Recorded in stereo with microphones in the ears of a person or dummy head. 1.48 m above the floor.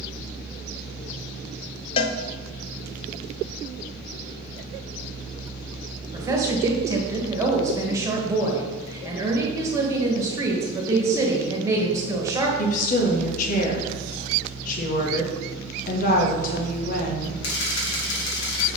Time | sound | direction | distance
2.0 | a cowbell | 35° left (ahead or behind) | 0.6 m
6.1 | a woman speaking | 15° right (ahead or behind) | 1.7 m
12.6 | a woman speaking | 55° left (ahead or behind) | 1.4 m
17.4 | a camera shutter | 60° left (ahead or behind) | 1.8 m